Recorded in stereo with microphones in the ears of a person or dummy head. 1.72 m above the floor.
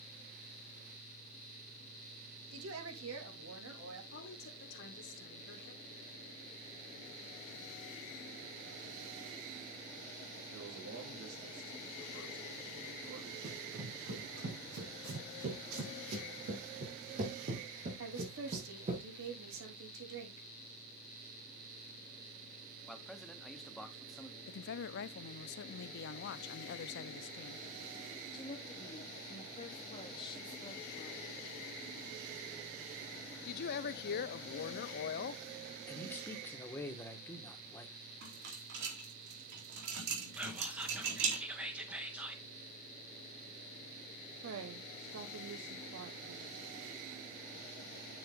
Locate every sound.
2.5 s a woman speaking: 80° right, 2 m
4.1 s a woman speaking: 70° left (ahead or behind), 2.5 m
10.5 s a man speaking: 85° right, 3.5 m
13.4 s running footsteps: 75° right (ahead or behind), 6 m; by 19.0 s 30° right (ahead or behind), 4 m
18.0 s a woman speaking: 75° right (ahead or behind), 7 m
22.9 s a man speaking: 5° right (ahead or behind), 1.2 m
24.5 s a woman speaking: 50° left (ahead or behind), 0.6 m
28.3 s a woman speaking: 30° left (ahead or behind), 2.5 m
33.5 s a woman speaking: 60° left (ahead or behind), 0.9 m
35.9 s a man speaking: 5° left (ahead or behind), 1.4 m
38.2 s a rattle: 65° right (ahead or behind), 4 m
40.4 s whispering: centre (ahead or behind), 2.5 m
44.4 s a woman speaking: 80° right, 1.1 m